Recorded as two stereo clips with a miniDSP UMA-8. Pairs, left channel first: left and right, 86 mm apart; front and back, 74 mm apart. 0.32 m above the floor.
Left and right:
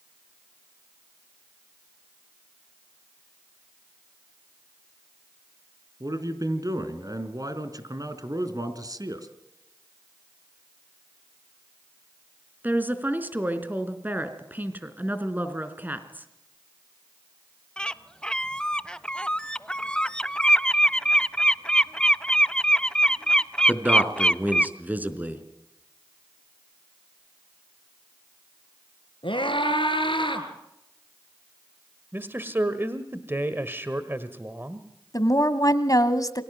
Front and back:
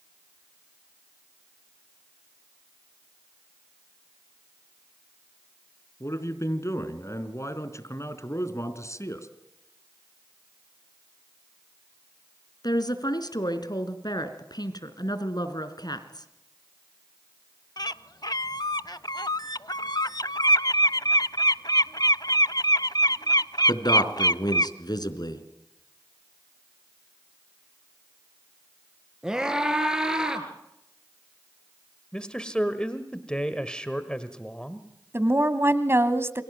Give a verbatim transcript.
What have you been doing, and why don't you come out to Rosemont to see us? There is a funny story told of Barrett the painter, another lover of cats. The doctor winced visibly. Mister Sir, isn't the day as short as it's long? The more one knows, the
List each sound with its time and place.
6.0 s a man speaking: 45° right, 3.5 m
12.6 s a woman speaking: 20° right, 3.5 m
17.8 s a bird: 10° left, 0.6 m
23.7 s a man speaking: 20° right, 3.5 m
29.2 s a scream: 100° left, 5 m
32.1 s a man speaking: 65° right, 1.5 m
35.1 s a woman speaking: 130° left, 1.8 m